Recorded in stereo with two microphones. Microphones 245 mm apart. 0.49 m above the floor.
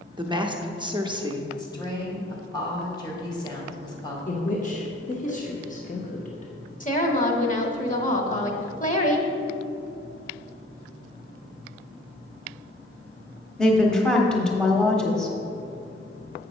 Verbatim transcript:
The Masked Circe. The string of odd jerky sounds was called, in which the history is concluded. Sarah Maud went out through the hall calling, Larry! They've been tracked into my lodges.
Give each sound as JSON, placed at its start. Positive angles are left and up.
{"t": 0.2, "sound": "a woman speaking", "side_deg": -20, "distance_m": 0.7}
{"t": 1.6, "sound": "a woman speaking", "side_deg": 15, "distance_m": 2.0}
{"t": 4.2, "sound": "a woman speaking", "side_deg": 30, "distance_m": 0.9}
{"t": 6.8, "sound": "a woman speaking", "side_deg": 30, "distance_m": 1.2}
{"t": 13.6, "sound": "a woman speaking", "side_deg": 0, "distance_m": 1.2}